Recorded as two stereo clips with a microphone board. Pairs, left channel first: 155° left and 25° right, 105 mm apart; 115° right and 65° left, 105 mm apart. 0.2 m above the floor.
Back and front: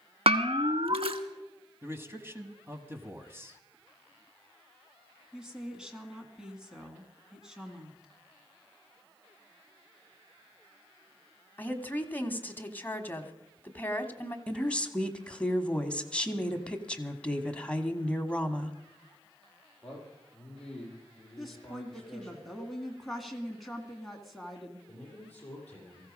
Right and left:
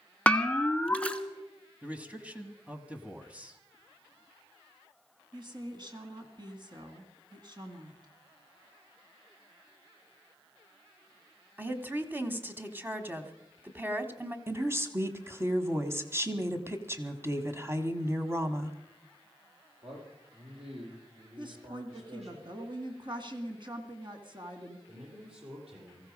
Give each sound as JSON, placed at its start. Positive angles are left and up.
{"t": 0.3, "sound": "a bell", "azimuth_deg": -35, "distance_m": 0.9}
{"t": 1.8, "sound": "a man speaking", "azimuth_deg": 10, "distance_m": 1.2}
{"t": 5.3, "sound": "a woman speaking", "azimuth_deg": 60, "distance_m": 2.0}
{"t": 11.6, "sound": "a woman speaking", "azimuth_deg": 110, "distance_m": 1.0}
{"t": 14.5, "sound": "a woman speaking", "azimuth_deg": 90, "distance_m": 1.2}
{"t": 19.8, "sound": "a man speaking", "azimuth_deg": 75, "distance_m": 7.0}
{"t": 21.4, "sound": "a woman speaking", "azimuth_deg": 65, "distance_m": 1.8}
{"t": 24.9, "sound": "a man speaking", "azimuth_deg": 85, "distance_m": 8.0}